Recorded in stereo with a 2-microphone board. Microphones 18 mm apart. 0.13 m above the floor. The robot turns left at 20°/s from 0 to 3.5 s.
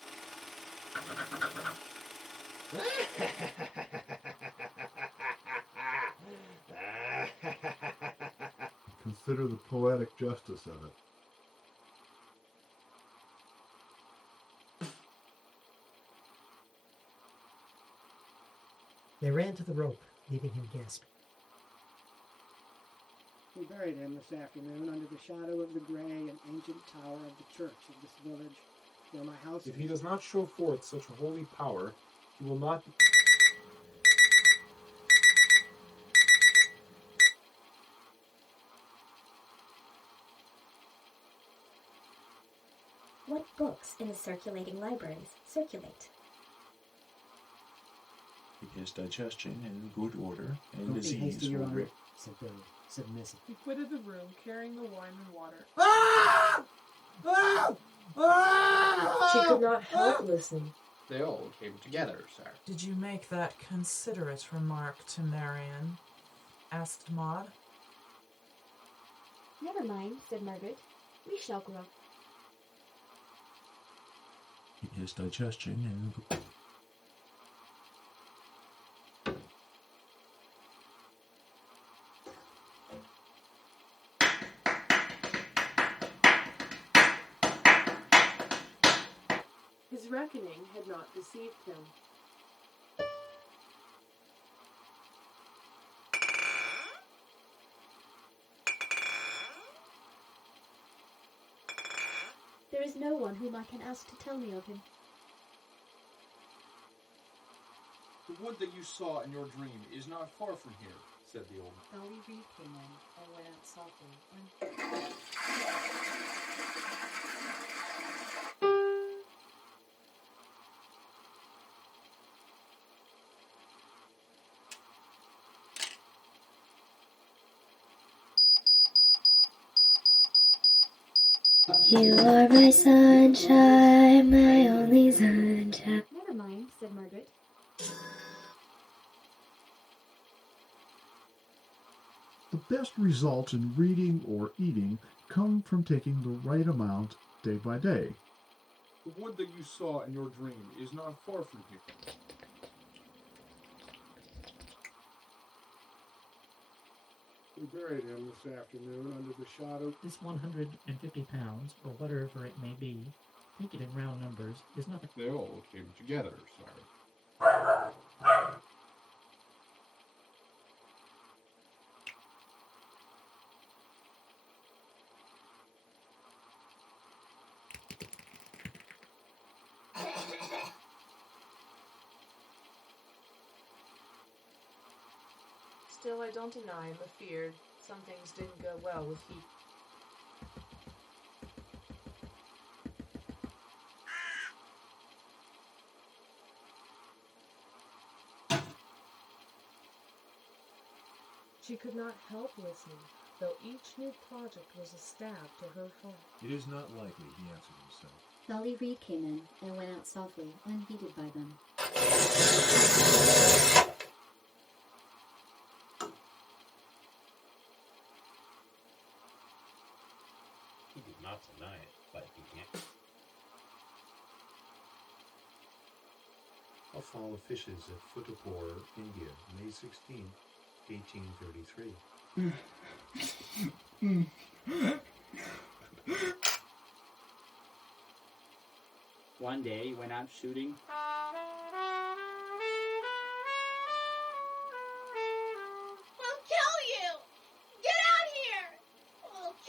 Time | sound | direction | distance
0.9 | breathing | 25° left (ahead or behind) | 1.2 m
2.7 | laughter | 55° right (ahead or behind) | 1.9 m
8.9 | a man speaking | 20° left (ahead or behind) | 1.2 m
14.8 | a snare drum | 35° left (ahead or behind) | 0.6 m
19.2 | a man speaking | 5° right (ahead or behind) | 1.2 m
23.6 | a man speaking | 40° right (ahead or behind) | 2.0 m
29.6 | a man speaking | 15° left (ahead or behind) | 1.2 m
33.0 | an alarm | 35° left (ahead or behind) | 0.9 m
43.3 | a woman speaking | 35° right (ahead or behind) | 2 m
48.6 | a man speaking | 35° right (ahead or behind) | 1.8 m
50.9 | a man speaking | 30° left (ahead or behind) | 1.3 m
53.5 | a woman speaking | 45° right (ahead or behind) | 1.6 m
55.8 | a scream | centre (ahead or behind) | 1.2 m
59.3 | a woman speaking | 35° right (ahead or behind) | 2 m
61.1 | a man speaking | 25° right (ahead or behind) | 1.4 m
62.7 | a woman speaking | 5° right (ahead or behind) | 1.1 m
69.6 | a woman speaking | 55° right (ahead or behind) | 1.8 m
74.8 | a man speaking | 5° left (ahead or behind) | 1.3 m
76.3 | a thud | 50° right (ahead or behind) | 1.5 m
79.2 | a cupboard door | 30° left (ahead or behind) | 1.2 m
82.3 | a toilet flushing | 25° right (ahead or behind) | 2 m
84.2 | a clap | 45° right (ahead or behind) | 2 m
89.9 | a woman speaking | 5° right (ahead or behind) | 1.4 m
93.0 | a piano | 50° left (ahead or behind) | 0.6 m
96.1 | a clink | 25° right (ahead or behind) | 1.2 m
102.7 | a woman speaking | 25° right (ahead or behind) | 2.5 m
108.3 | a man speaking | 15° right (ahead or behind) | 2 m
111.9 | a woman speaking | 20° right (ahead or behind) | 2.5 m
114.6 | a toilet flushing | 10° left (ahead or behind) | 0.8 m
118.6 | a piano | 70° right (ahead or behind) | 1.4 m
124.7 | a camera shutter | 10° right (ahead or behind) | 1.0 m
128.4 | an alarm clock | 20° left (ahead or behind) | 0.5 m
131.7 | singing | 40° right (ahead or behind) | 2 m
136.1 | a woman speaking | 25° left (ahead or behind) | 1.4 m
137.8 | a chime | 45° left (ahead or behind) | 0.7 m
142.5 | a man speaking | 10° left (ahead or behind) | 1.5 m
149.1 | a man speaking | 35° left (ahead or behind) | 1.4 m
151.9 | chewing | 30° right (ahead or behind) | 0.5 m
154.8 | a finger snap | 45° right (ahead or behind) | 1.4 m
157.6 | a man speaking | 5° left (ahead or behind) | 1.4 m
160.0 | a man speaking | 25° left (ahead or behind) | 1.2 m
165.2 | a man speaking | 20° right (ahead or behind) | 2.5 m
167.4 | a shout | 15° right (ahead or behind) | 1.1 m
172.1 | a finger snap | 30° left (ahead or behind) | 1.3 m
177.7 | crushing | 55° left (ahead or behind) | 0.6 m
179.9 | a cough | 30° right (ahead or behind) | 1.4 m
185.9 | a woman speaking | 40° right (ahead or behind) | 2.0 m
188.4 | tapping | 5° right (ahead or behind) | 0.7 m
194.1 | a bird | 20° left (ahead or behind) | 1.9 m
198.5 | a door slam | 20° right (ahead or behind) | 2 m
201.6 | a woman speaking | 35° left (ahead or behind) | 1.8 m
206.4 | a man speaking | 5° right (ahead or behind) | 1.6 m
208.5 | a woman speaking | 10° right (ahead or behind) | 2 m
211.8 | tearing paper | 25° left (ahead or behind) | 1.5 m
216.0 | tapping | 20° right (ahead or behind) | 1.6 m
220.9 | a man speaking | 25° right (ahead or behind) | 2 m
222.7 | a snare drum | centre (ahead or behind) | 1.4 m
226.9 | a man speaking | 5° right (ahead or behind) | 1.9 m
232.4 | crying | 45° right (ahead or behind) | 2.5 m
236.4 | a camera shutter | 55° left (ahead or behind) | 1.1 m
239.4 | a man speaking | 10° right (ahead or behind) | 2.5 m
240.9 | a trumpet | 35° left (ahead or behind) | 0.9 m
246.2 | a shout | 40° right (ahead or behind) | 2 m